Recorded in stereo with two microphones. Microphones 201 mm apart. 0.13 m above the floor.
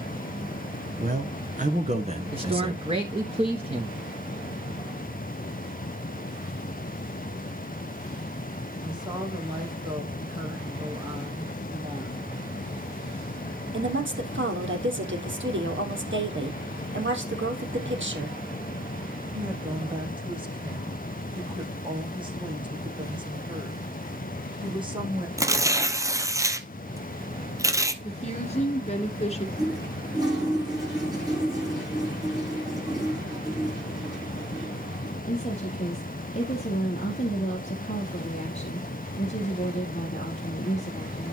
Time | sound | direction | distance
1.0 | a man speaking | 45° right (ahead or behind) | 1.9 m
2.3 | a man speaking | 30° right (ahead or behind) | 1.6 m
8.8 | a woman speaking | 20° right (ahead or behind) | 6.5 m
13.7 | a woman speaking | 70° right (ahead or behind) | 3.5 m
19.3 | a woman speaking | 25° right (ahead or behind) | 7.5 m
25.4 | tearing paper | 15° right (ahead or behind) | 1.2 m
28.0 | a woman speaking | 35° left (ahead or behind) | 1.8 m
29.6 | a toilet flushing | 20° right (ahead or behind) | 7.5 m
35.2 | a woman speaking | 35° left (ahead or behind) | 3 m